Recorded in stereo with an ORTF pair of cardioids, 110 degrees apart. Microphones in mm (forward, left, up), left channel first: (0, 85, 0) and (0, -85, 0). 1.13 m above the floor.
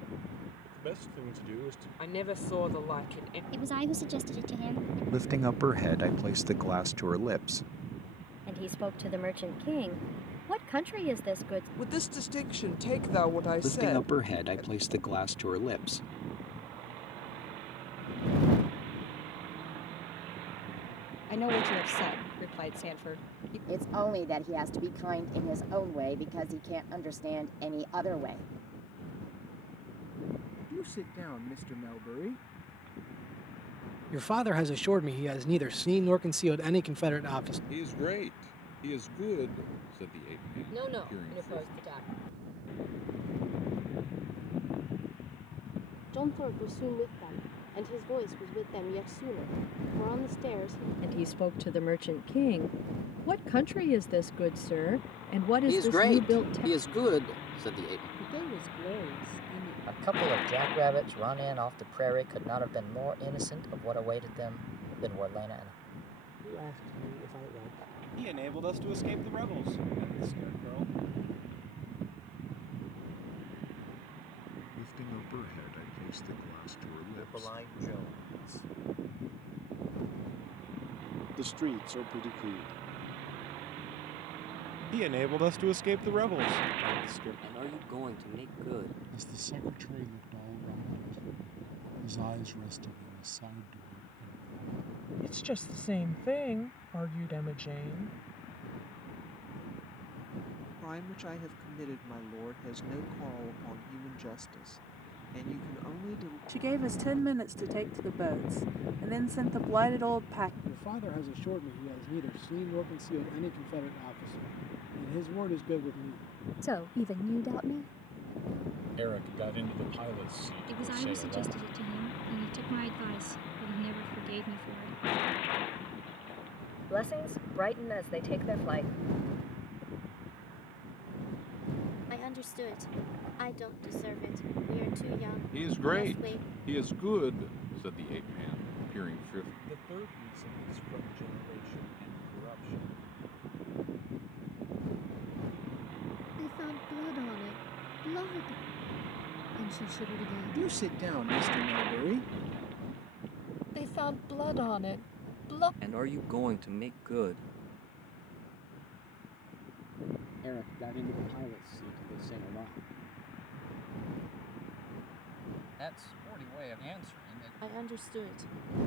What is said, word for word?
The best thing to do is to... I never saw the like in it. It was I who suggested it to him. Lifting up her head, I placed the glass to her lips. And he spoke to the merchant king. What country is this good? With this distinction, take thou what I Lifting said. Lifting up her head, I placed the glass to her lips. I know what you have said, replied Sanford. It's only that he has to be kind in his own way because he can't understand any other way. Do sit down, Mister Melbury. Your father has assured me he has neither seen nor concealed any Confederate officer. He is great. He is good, said the ape-man. No, no, interposed the doctor. John Thorpe was soon with them, and his voice was with them yet sooner, for on the stairs he... And he spoke to the merchant king. What country is this, good sir? And what is, is this great. new-built town? He is good, said the ape-man. The day was glorious. A couple of jackrabbits run in off the prairie could not have been more innocent of what awaited them than were Lena and I. You asked me if I went. He enabled us to escape the rebels, added the Scarecrow. Lifting up her head, I placed the glass to her lips. Lipperline Jones. The streets are pretty cool. He enabled us to escape the rebels. And are you going to make good? As the secretary looked all around, his eyes rested on the side door. It's just the same thing, argued Emma Jane. The crime which I have committed, my lord, has no call upon human justice, and you can only do... She gave us ten minutes to take to the boats, and then sent the blighted old pack... Your father has assured me he has neither seen nor concealed any Confederate officer, and his word is good with me. So, even you doubt me? Eric got into the pilot's seat. It was I who suggested it to him, and he took my advice, but he never forgave me for it. Blessings brighten as they take their flight. I understood. I don't deserve it. We are too young. He is great. He is good, said the ape-man, peering through. The third reason is from generation and corruption. They found blood on it. Blood. And she shivered again. Do sit down, Mister Melbury. They found blood on it. Blood. And are you going to make good? Eric got into the pilot's seat with Saint Laurent. That's a sporty way of answering it. I understood.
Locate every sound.
0.7 s a man speaking: 70° right
2.0 s a woman speaking: 35° left
3.5 s a woman speaking: 40° right
5.1 s a man speaking: 20° right
8.5 s a woman speaking: 10° right
11.8 s a woman speaking: 35° left
13.6 s a man speaking: 40° left
21.3 s a woman speaking: 40° left
23.7 s a woman speaking: 20° right
30.6 s a man speaking: 10° left
34.1 s a man speaking: straight ahead
37.7 s a man speaking: 40° left
40.7 s a woman speaking: 30° right
46.1 s a woman speaking: 40° left
51.0 s a woman speaking: 65° left
55.7 s a man speaking: 25° left
58.2 s a woman speaking: 30° left
59.9 s a man speaking: 25° right
66.4 s a man speaking: 20° right
68.2 s a man speaking: 45° right
74.8 s a man speaking: 60° left
77.2 s a man speaking: 15° left
81.4 s a man speaking: 35° right
84.9 s a man speaking: 55° right
87.4 s a man speaking: 35° right
89.1 s a man speaking: 55° right
95.2 s a woman speaking: 10° left
100.8 s a woman speaking: 5° left
106.5 s a woman speaking: 15° right
110.7 s a man speaking: 50° left
116.6 s a woman speaking: 15° left
119.0 s a man speaking: 35° right
120.7 s a woman speaking: 55° right
126.9 s a woman speaking: 10° left
132.1 s a woman speaking: 60° left
135.5 s a man speaking: 10° left
139.7 s a man speaking: 40° right
146.4 s a woman speaking: 20° left
150.4 s a man speaking: 45° right
153.8 s a woman speaking: 40° left
155.8 s a man speaking: 70° right
160.4 s a man speaking: 25° left
165.8 s a man speaking: straight ahead
167.6 s a woman speaking: 30° right